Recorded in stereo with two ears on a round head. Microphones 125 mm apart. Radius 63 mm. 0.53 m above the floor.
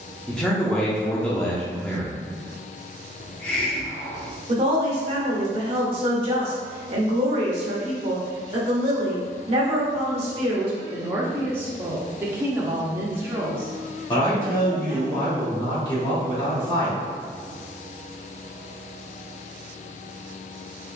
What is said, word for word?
He turned away toward the ledge and buried it. With all these families beheld so just and glorious her people, that the lily never upon the spear was. Then Orpheus spoke, the king of all minstrels. But I tell you, I will not give up without a fight.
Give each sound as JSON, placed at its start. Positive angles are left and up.
{"t": 0.3, "sound": "a man speaking", "side_deg": 5, "distance_m": 0.7}
{"t": 3.2, "sound": "a hiss", "side_deg": 10, "distance_m": 1.4}
{"t": 4.5, "sound": "a woman speaking", "side_deg": -45, "distance_m": 1.1}
{"t": 10.9, "sound": "a woman speaking", "side_deg": -20, "distance_m": 0.7}
{"t": 14.1, "sound": "a man speaking", "side_deg": 30, "distance_m": 1.6}